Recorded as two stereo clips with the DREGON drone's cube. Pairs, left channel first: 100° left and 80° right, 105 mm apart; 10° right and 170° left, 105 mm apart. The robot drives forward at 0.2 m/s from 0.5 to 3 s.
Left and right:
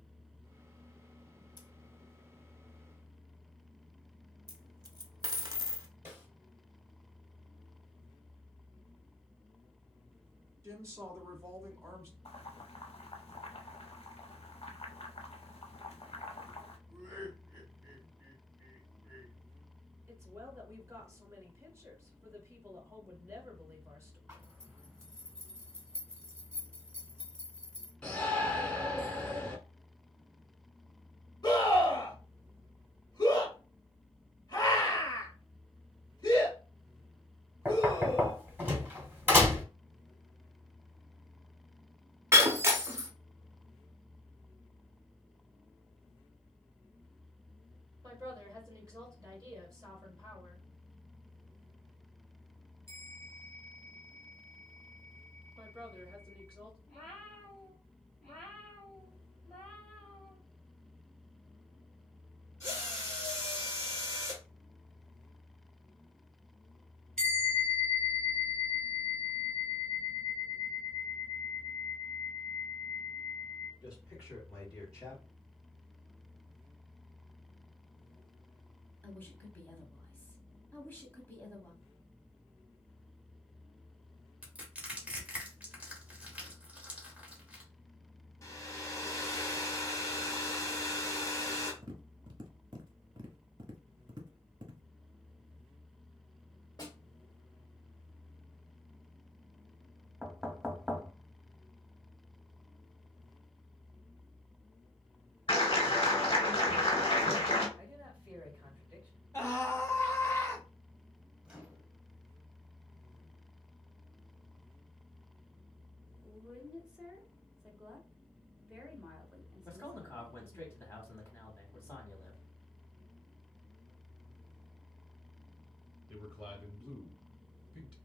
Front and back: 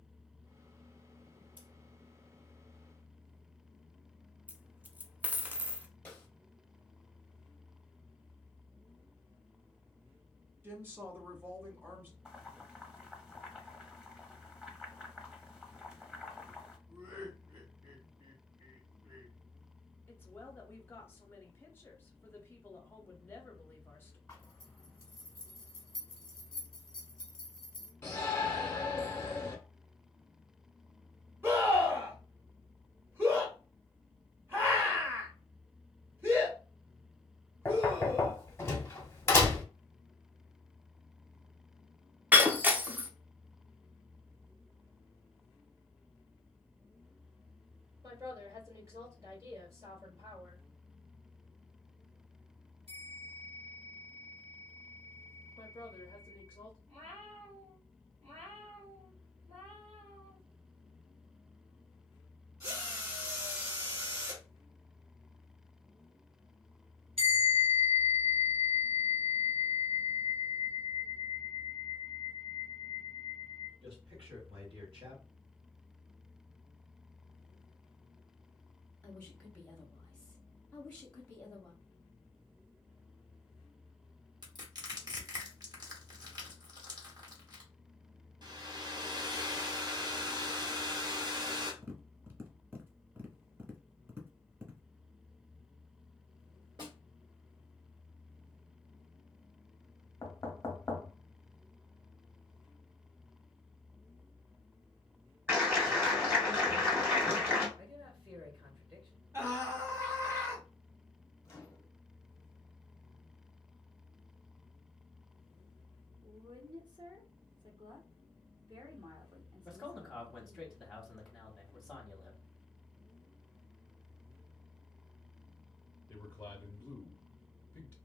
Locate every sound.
1.6 s scissors: 140° left, 0.6 m
4.5 s a dropped coin: 120° right, 0.6 m
6.0 s a snare drum: 60° right, 0.9 m
10.6 s a woman speaking: 125° right, 1.0 m
12.2 s boiling: 85° left, 0.7 m
16.9 s laughter: 135° right, 1.9 m
20.1 s a woman speaking: 55° right, 0.8 m
24.3 s a zipper: 40° right, 1.1 m
28.0 s a shout: 30° left, 0.9 m
31.4 s a scream: 110° left, 1.0 m
37.6 s knocking: 40° right, 1.1 m
42.3 s breaking glass: 125° right, 0.5 m
48.0 s a woman speaking: 135° right, 2.5 m
52.9 s a bell: 160° left, 1.5 m
55.6 s a woman speaking: 25° right, 0.8 m
56.9 s a cat meowing: straight behind, 2 m
62.6 s a drill: 140° right, 1.9 m
67.2 s a bell: straight behind, 1.4 m
73.8 s a man speaking: 165° right, 2 m
79.0 s a woman speaking: 50° left, 0.8 m
84.4 s crushing: 155° right, 1.0 m
88.4 s a hair dryer: 145° left, 0.7 m
91.8 s tapping: 120° right, 0.8 m
96.8 s a snare drum: 140° left, 1.3 m
100.2 s knocking: straight ahead, 0.8 m
105.5 s a clap: 105° left, 1.3 m
107.8 s a man speaking: 155° right, 1.5 m
109.3 s a scream: 130° left, 1.3 m
111.5 s a microwave: 20° right, 0.9 m
116.2 s a woman speaking: 165° right, 1.0 m
119.7 s a man speaking: 85° left, 1.1 m
126.1 s a man speaking: 15° right, 0.8 m